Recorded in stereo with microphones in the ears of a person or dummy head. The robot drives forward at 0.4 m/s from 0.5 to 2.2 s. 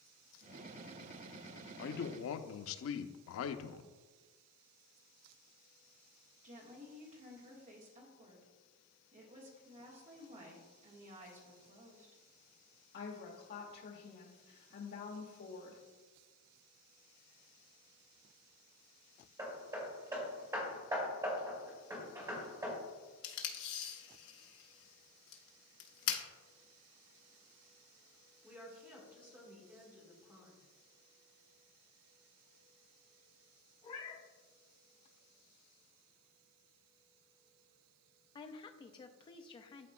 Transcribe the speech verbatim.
I don't want no sleep. I don't. Gently he turned her face upward. It was ghastly white, and the eyes were closed. Ira clapped her hand and bounded forward. We are camped just on the edge of the pond. I am happy to have pleased your Highness.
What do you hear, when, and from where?
1.8 s a man speaking: 55° left (ahead or behind), 0.6 m; by 3.9 s 70° left (ahead or behind), 0.6 m
6.4 s a woman speaking: 35° right (ahead or behind), 1.5 m
12.9 s a woman speaking: 55° left (ahead or behind), 1.6 m
19.4 s hammering: 15° right (ahead or behind), 2 m
23.2 s tape being pulled: 65° left (ahead or behind), 1.0 m
28.4 s a woman speaking: 10° right (ahead or behind), 1.8 m
33.8 s a cat meowing: 35° left (ahead or behind), 1.8 m
38.4 s a woman speaking: 25° left (ahead or behind), 0.5 m